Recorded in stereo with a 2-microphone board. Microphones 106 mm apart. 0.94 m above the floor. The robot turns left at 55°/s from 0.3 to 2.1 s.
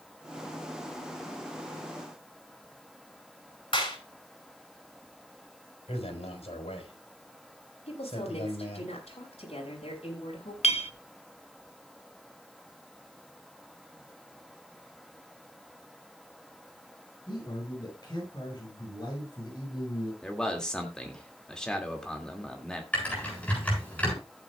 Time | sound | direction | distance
3.7 | a clap | 55° left (ahead or behind) | 2.5 m
5.9 | a man speaking | 75° left (ahead or behind) | 3.5 m
7.9 | a woman speaking | 80° left | 5 m
10.6 | a clink | 80° left | 0.8 m
17.3 | a man speaking | 40° left (ahead or behind) | 7.5 m
20.2 | a man speaking | 10° left (ahead or behind) | 2 m
22.9 | typing on a keyboard | 15° left (ahead or behind) | 7 m